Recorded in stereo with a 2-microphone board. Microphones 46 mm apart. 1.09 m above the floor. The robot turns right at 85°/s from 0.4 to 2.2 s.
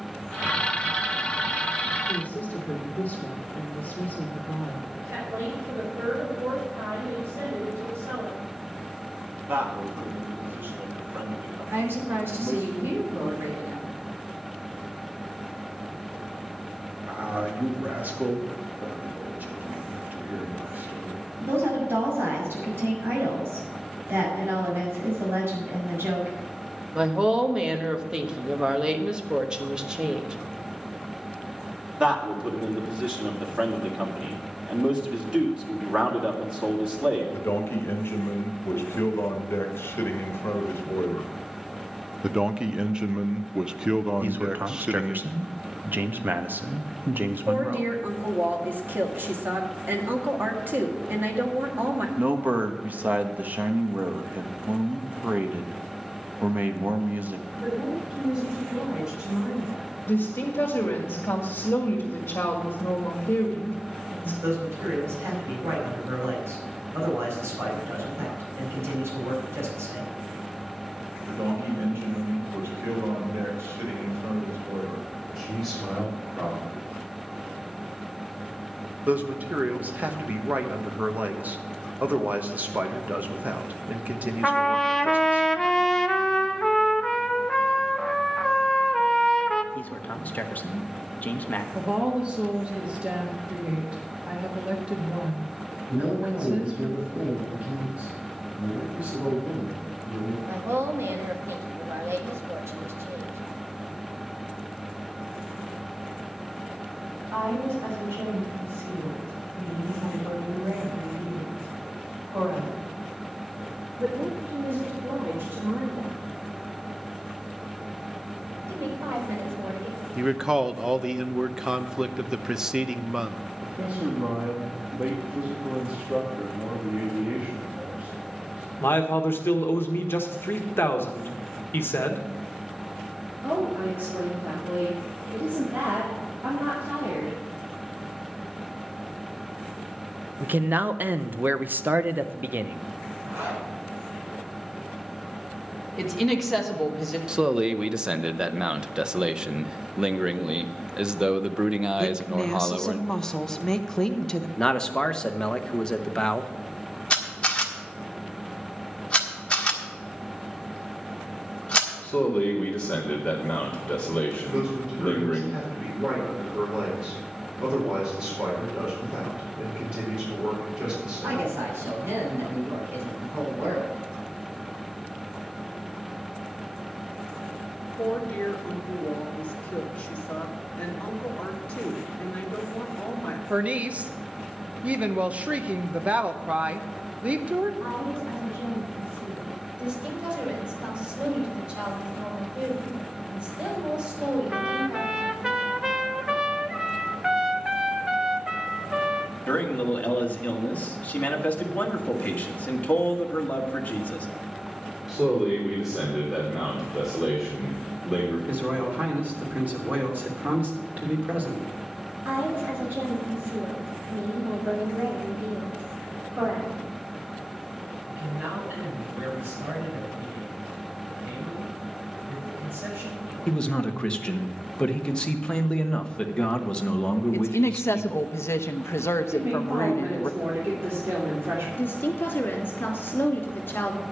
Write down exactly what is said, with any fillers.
He insisted that he be struck and dismissing the guard. At length, for the third or fourth time, he descended into the cellar. I am surprised to see you here, Lord Ravenel. Ah, you rascal. Those are doll's eyes to contain idols. That, at all events, is the legend and the joke. My whole manner of thinking of our late misfortune was changed. That will put him in the position of the friend of the company, and most of his dudes will be rounded up and sold as slaves. The donkey engineman was killed on deck sitting in front of his boiler. The donkey engineman was killed on These deck Thomas sitting Jefferson, James Madison, and James Monroe. Poor dear Uncle Walt is killed, she sobbed, and Uncle Art too, and I don't want all my... No bird beside the shining road had flown, paraded, or made more music. But what was obliged to mind that? Distinct utterance comes slowly to the child with normal hearing. Those materials have to be right under her legs. Otherwise, the spider doesn't melt and continues to work just the same. The donkey engineman was killed on deck sitting in front of his boiler. She smiled proudly. Those materials have to be right under her legs. Otherwise, the spider does without and continues to work just the same. These were Thomas Jefferson, James Madison. Of all the souls his damned create, I have elected one. No one says you're the flame of the kings. No reckless of old women. My whole manner of thinking of our late misfortune has changed. I was as a gem concealed, beneath my burning ram and beard, forever. But what he was obliged to mind that? Give me five minutes more to get. He recalled all the inward conflict of the preceding month. Professor Ryan, late physical instructor in one of the aviation camps. My father still owes me just three thousand, he said. Oh, I exclaimed happily. It isn't that. I'm not tired. We can now end where we started at the beginning. It's inaccessible because it... Slowly, we descended that mount of desolation, lingeringly, as though the brooding eyes of Norhala were... muscles may cling to them. Not a spar, said Melek, who was at the bow. Slowly, we descended that mount of desolation, Those lingering... have to be right under her legs. Otherwise, the spider does without and continues to work just the same. I guess I'd show him that New York isn't the whole world. Poor dear Uncle Walt was killed, she sobbed, and Uncle Art too, and I don't want all my... Her niece, even while shrieking the battle cry, leaped to her... I was as a gem concealed. Distinct utterance comes slowly to the child with normal hearing, and still more slowly to the During little Ella's illness, she manifested wonderful patience and told of her love for Jesus. Slowly we descended that mount of desolation, lingered. His Royal Highness, the Prince of Wales, had promised to be present. I was as a gem concealed, me, my burning ray revealed. Forever. We can now end where we started at the beginning, namely, with the conception. He was not a Christian, but he could see plainly enough that God was no longer its with his inaccessible position preserves it from ruin and... Distinct utterance comes slowly to the child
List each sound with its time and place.
2.1 s a woman speaking: 30° left (ahead or behind), 2 m; by 5.0 s 40° left (ahead or behind), 2 m
5.1 s a woman speaking: 80° right, 5 m
9.5 s a man speaking: 50° right (ahead or behind), 2.5 m
11.7 s a woman speaking: 60° right (ahead or behind), 3.5 m
17.0 s a man speaking: 45° right (ahead or behind), 2.5 m
21.4 s a woman speaking: 60° right (ahead or behind), 6.5 m
26.9 s a woman speaking: 20° right (ahead or behind), 1.3 m
32.0 s a man speaking: 25° right (ahead or behind), 2 m
37.3 s a man speaking: 70° left (ahead or behind), 1.4 m
42.2 s a man speaking: 15° right (ahead or behind), 0.5 m
44.2 s a man speaking: 45° right (ahead or behind), 0.8 m
47.5 s a woman speaking: 50° right (ahead or behind), 1.9 m
52.2 s a man speaking: 40° right (ahead or behind), 1.1 m
57.6 s a woman speaking: 35° right (ahead or behind), 4.5 m
60.1 s a woman speaking: 55° left (ahead or behind), 1.9 m
64.4 s a man speaking: 85° right, 5 m
71.3 s a man speaking: 85° right, 4.5 m
75.3 s a man speaking: 15° right (ahead or behind), 2.5 m
79.1 s a man speaking: 40° right (ahead or behind), 1.2 m
84.4 s a trumpet: 10° left (ahead or behind), 0.7 m
89.7 s a man speaking: 40° left (ahead or behind), 1.0 m
91.8 s a woman speaking: 30° right (ahead or behind), 1.2 m
95.9 s a man speaking: 35° right (ahead or behind), 6 m
100.5 s a woman speaking: 75° right (ahead or behind), 1.7 m
107.3 s a woman speaking: 75° right (ahead or behind), 7 m
114.0 s a woman speaking: 65° right (ahead or behind), 2.5 m
118.7 s a woman speaking: 85° right, 4.5 m
120.2 s a man speaking: 15° right (ahead or behind), 0.6 m
123.6 s a man speaking: 35° right (ahead or behind), 1.7 m
128.8 s a man speaking: 60° left (ahead or behind), 1.4 m
133.4 s a woman speaking: 45° right (ahead or behind), 3 m
140.4 s a man speaking: 45° right (ahead or behind), 0.5 m
143.2 s a zipper: 55° right (ahead or behind), 5.5 m
146.0 s a woman speaking: centre (ahead or behind), 1.5 m
147.3 s a man speaking: 20° right (ahead or behind), 0.6 m
152.0 s a woman speaking: 15° left (ahead or behind), 0.7 m
154.6 s a man speaking: 20° left (ahead or behind), 0.7 m
157.1 s a camera shutter: 25° left (ahead or behind), 1.5 m
162.0 s a man speaking: 15° left (ahead or behind), 2.5 m
164.5 s a man speaking: 40° right (ahead or behind), 4.5 m
171.2 s a woman speaking: 65° right (ahead or behind), 7.5 m
178.0 s a woman speaking: 30° left (ahead or behind), 2 m
183.5 s a woman speaking: 30° right (ahead or behind), 0.8 m
187.8 s a woman speaking: 65° right (ahead or behind), 7 m
189.8 s a woman speaking: 30° right (ahead or behind), 5 m
194.5 s a trumpet: 15° right (ahead or behind), 0.8 m
199.5 s a man speaking: 40° left (ahead or behind), 1.7 m
205.1 s a man speaking: 10° right (ahead or behind), 3.5 m
208.5 s a man speaking: 45° right (ahead or behind), 3 m
212.2 s a woman speaking: 50° right (ahead or behind), 3 m
218.1 s a man speaking: 55° right (ahead or behind), 7 m
223.5 s a man speaking: 25° left (ahead or behind), 1.1 m
227.3 s a woman speaking: 85° left, 0.6 m
229.3 s a woman speaking: 70° right (ahead or behind), 3 m
231.8 s a woman speaking: 55° left (ahead or behind), 3 m